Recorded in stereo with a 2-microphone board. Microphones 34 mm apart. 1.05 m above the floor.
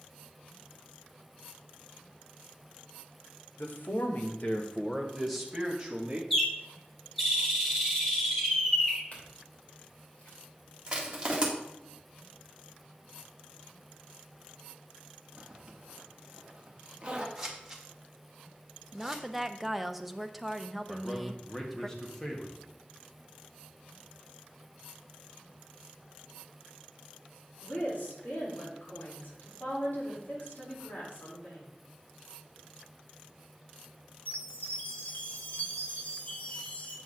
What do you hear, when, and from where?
3.6 s a man speaking: 65° left (ahead or behind), 1.7 m; by 6.2 s 25° right (ahead or behind), 2 m
6.3 s a bird: 5° left (ahead or behind), 2 m
9.1 s a clink: 35° left (ahead or behind), 2.5 m
10.9 s crushing: 25° right (ahead or behind), 2 m
15.3 s a zipper: 25° right (ahead or behind), 1.3 m
17.4 s scissors: 15° right (ahead or behind), 1.5 m
18.9 s a woman speaking: 5° right (ahead or behind), 0.6 m
20.9 s a man speaking: 15° left (ahead or behind), 1.8 m
27.6 s a woman speaking: 55° left (ahead or behind), 3.5 m
34.3 s a chime: 45° left (ahead or behind), 1.9 m